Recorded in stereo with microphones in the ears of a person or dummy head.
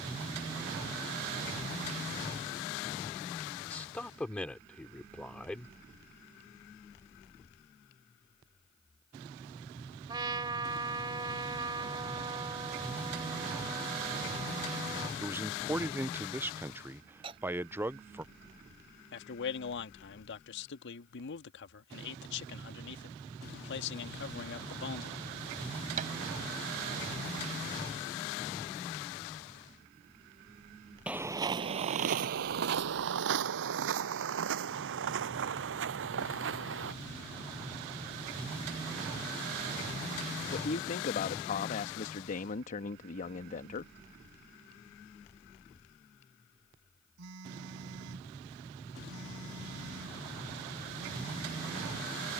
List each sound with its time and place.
3.7 s a man speaking: 10° left (ahead or behind)
10.1 s a trumpet: 20° right (ahead or behind)
15.2 s a man speaking: 10° right (ahead or behind)
17.2 s cutlery clinking: 30° right (ahead or behind)
19.1 s a man speaking: 75° left (ahead or behind)
26.0 s a thud: 45° right (ahead or behind)
31.1 s footsteps: centre (ahead or behind); by 36.9 s 75° right (ahead or behind)
40.5 s a man speaking: 50° left (ahead or behind)
47.2 s a phone buzzing: 65° right (ahead or behind)